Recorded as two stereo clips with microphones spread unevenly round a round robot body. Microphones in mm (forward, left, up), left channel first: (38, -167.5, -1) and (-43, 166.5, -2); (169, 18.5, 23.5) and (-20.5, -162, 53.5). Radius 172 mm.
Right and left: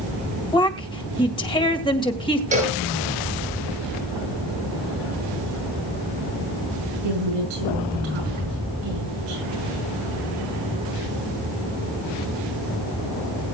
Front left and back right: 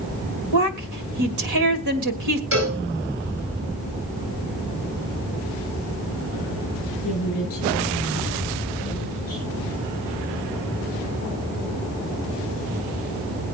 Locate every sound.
0.5 s a woman speaking: 150° right, 2 m
2.5 s a cowbell: 175° left, 8 m
7.0 s a woman speaking: 110° left, 8.5 m